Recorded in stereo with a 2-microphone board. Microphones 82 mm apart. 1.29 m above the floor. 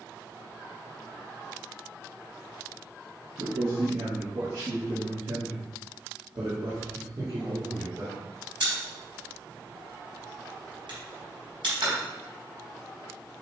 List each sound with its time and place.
3.4 s a man speaking: 75° right (ahead or behind), 1.7 m; by 8.2 s 50° right (ahead or behind), 4.5 m
8.6 s a pop: 75° right (ahead or behind), 4.5 m